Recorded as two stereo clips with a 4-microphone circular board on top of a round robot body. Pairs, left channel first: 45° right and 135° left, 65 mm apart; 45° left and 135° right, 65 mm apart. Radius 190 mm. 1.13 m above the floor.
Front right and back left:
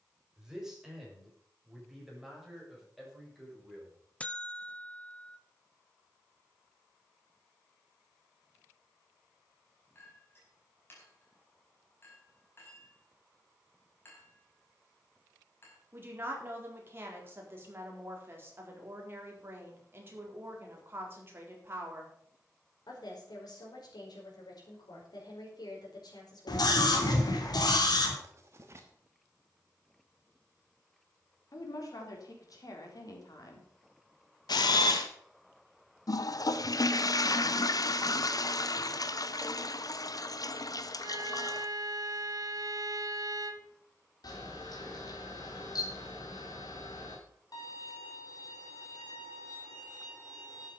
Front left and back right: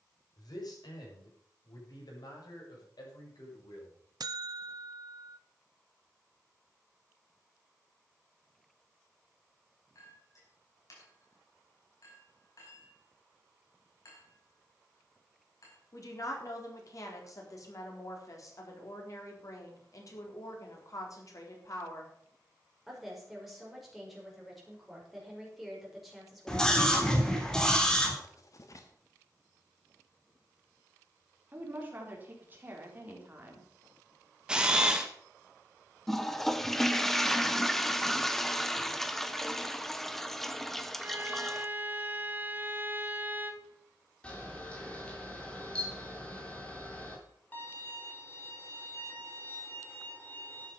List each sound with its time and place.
0.4 s a man speaking: 50° left, 6 m; by 4.0 s 45° left, 8 m
4.2 s a buzzer: 115° right, 0.6 m
9.9 s a clink: 10° left, 5 m
15.9 s a woman speaking: 80° left, 4 m
22.9 s a woman speaking: 45° right, 5.5 m
26.5 s a scream: 35° right, 3.5 m
28.2 s writing: 85° left, 1.2 m
31.5 s a woman speaking: 75° right, 4 m
34.5 s a camera shutter: 60° right, 0.8 m
36.1 s a toilet flushing: 40° right, 1.1 m
41.0 s a violin: 160° left, 1.3 m
44.2 s a camera shutter: 30° right, 3.5 m
47.5 s a violin: 20° right, 5 m